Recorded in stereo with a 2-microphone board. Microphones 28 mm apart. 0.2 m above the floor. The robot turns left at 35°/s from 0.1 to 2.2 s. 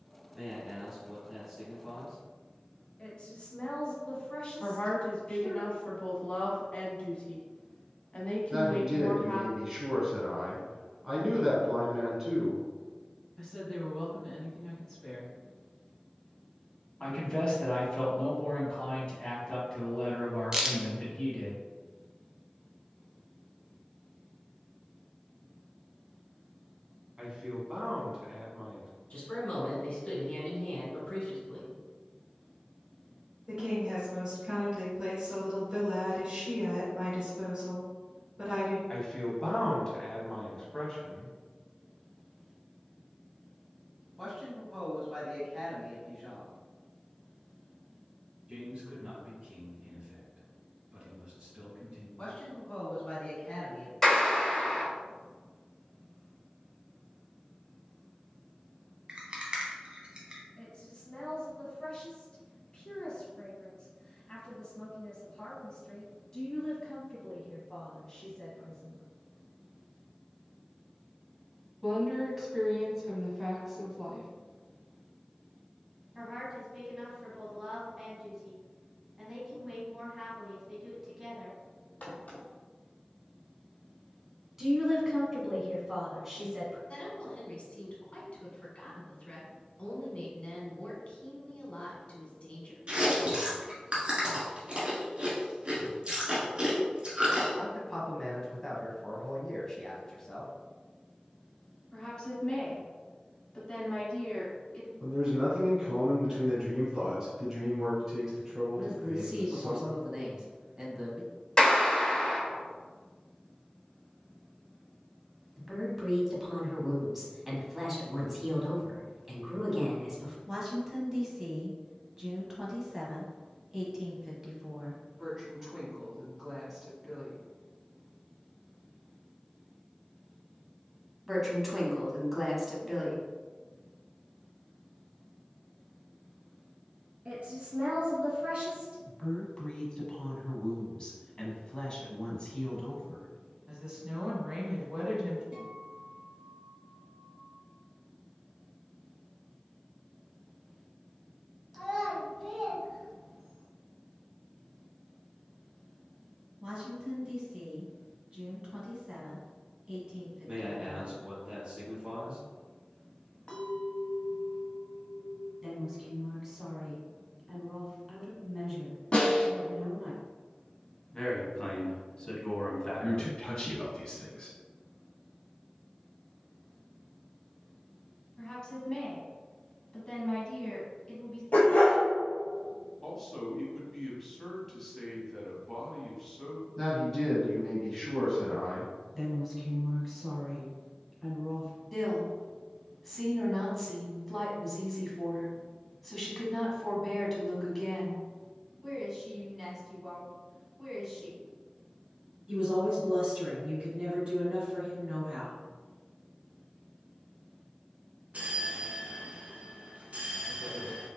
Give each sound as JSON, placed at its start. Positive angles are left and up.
{"t": 0.3, "sound": "a man speaking", "side_deg": 0, "distance_m": 1.6}
{"t": 3.0, "sound": "a woman speaking", "side_deg": 35, "distance_m": 1.2}
{"t": 4.6, "sound": "a woman speaking", "side_deg": 45, "distance_m": 1.3}
{"t": 8.5, "sound": "a man speaking", "side_deg": -20, "distance_m": 1.6}
{"t": 13.4, "sound": "a woman speaking", "side_deg": 10, "distance_m": 1.5}
{"t": 17.0, "sound": "a man speaking", "side_deg": 35, "distance_m": 1.7}
{"t": 20.5, "sound": "a crack", "side_deg": -20, "distance_m": 0.8}
{"t": 27.2, "sound": "a man speaking", "side_deg": -30, "distance_m": 1.5}
{"t": 29.1, "sound": "a man speaking", "side_deg": 50, "distance_m": 2.0}
{"t": 33.5, "sound": "a woman speaking", "side_deg": -35, "distance_m": 1.9}
{"t": 38.9, "sound": "a man speaking", "side_deg": 20, "distance_m": 1.2}
{"t": 44.2, "sound": "a man speaking", "side_deg": 0, "distance_m": 1.0}
{"t": 48.5, "sound": "a man speaking", "side_deg": -40, "distance_m": 1.8}
{"t": 52.2, "sound": "a man speaking", "side_deg": 40, "distance_m": 1.6}
{"t": 54.0, "sound": "a clap", "side_deg": 10, "distance_m": 1.8}
{"t": 59.1, "sound": "a rattle", "side_deg": -35, "distance_m": 1.0}
{"t": 60.6, "sound": "a woman speaking", "side_deg": 25, "distance_m": 1.2}
{"t": 66.3, "sound": "a woman speaking", "side_deg": 20, "distance_m": 1.5}
{"t": 71.8, "sound": "a woman speaking", "side_deg": -15, "distance_m": 1.0}
{"t": 76.2, "sound": "a woman speaking", "side_deg": -10, "distance_m": 1.1}
{"t": 82.0, "sound": "a crack", "side_deg": 60, "distance_m": 1.3}
{"t": 84.6, "sound": "a woman speaking", "side_deg": -15, "distance_m": 1.5}
{"t": 86.9, "sound": "a woman speaking", "side_deg": 45, "distance_m": 1.3}
{"t": 92.9, "sound": "chewing", "side_deg": -40, "distance_m": 1.3}
{"t": 97.6, "sound": "a man speaking", "side_deg": 20, "distance_m": 1.1}
{"t": 101.9, "sound": "a woman speaking", "side_deg": 25, "distance_m": 1.2}
{"t": 105.0, "sound": "a man speaking", "side_deg": -15, "distance_m": 1.5}
{"t": 108.8, "sound": "a man speaking", "side_deg": -30, "distance_m": 1.0}
{"t": 111.6, "sound": "a clap", "side_deg": 30, "distance_m": 1.4}
{"t": 115.6, "sound": "a woman speaking", "side_deg": -10, "distance_m": 1.2}
{"t": 120.5, "sound": "a woman speaking", "side_deg": -15, "distance_m": 1.0}
{"t": 125.2, "sound": "a woman speaking", "side_deg": -15, "distance_m": 1.3}
{"t": 131.3, "sound": "a woman speaking", "side_deg": -5, "distance_m": 1.1}
{"t": 137.2, "sound": "a woman speaking", "side_deg": -55, "distance_m": 1.8}
{"t": 139.1, "sound": "a woman speaking", "side_deg": 30, "distance_m": 1.2}
{"t": 143.7, "sound": "a woman speaking", "side_deg": -30, "distance_m": 1.1}
{"t": 145.5, "sound": "a guitar", "side_deg": -45, "distance_m": 1.9}
{"t": 151.7, "sound": "a child speaking", "side_deg": -5, "distance_m": 1.2}
{"t": 156.6, "sound": "a woman speaking", "side_deg": -35, "distance_m": 1.4}
{"t": 160.5, "sound": "a man speaking", "side_deg": -35, "distance_m": 1.7}
{"t": 163.5, "sound": "a clink", "side_deg": 30, "distance_m": 1.1}
{"t": 165.6, "sound": "a woman speaking", "side_deg": -15, "distance_m": 1.5}
{"t": 169.1, "sound": "a snare drum", "side_deg": 40, "distance_m": 1.5}
{"t": 171.1, "sound": "a man speaking", "side_deg": 30, "distance_m": 1.0}
{"t": 173.0, "sound": "a man speaking", "side_deg": 30, "distance_m": 1.5}
{"t": 178.4, "sound": "a woman speaking", "side_deg": 25, "distance_m": 1.3}
{"t": 181.5, "sound": "a dog barking", "side_deg": 70, "distance_m": 1.5}
{"t": 183.0, "sound": "a man speaking", "side_deg": 5, "distance_m": 1.0}
{"t": 186.8, "sound": "a man speaking", "side_deg": 10, "distance_m": 1.2}
{"t": 189.1, "sound": "a woman speaking", "side_deg": -5, "distance_m": 1.5}
{"t": 191.9, "sound": "a woman speaking", "side_deg": 0, "distance_m": 1.1}
{"t": 198.8, "sound": "a woman speaking", "side_deg": -5, "distance_m": 1.4}
{"t": 202.5, "sound": "a woman speaking", "side_deg": -35, "distance_m": 2.0}
{"t": 208.3, "sound": "a bell", "side_deg": -55, "distance_m": 0.6}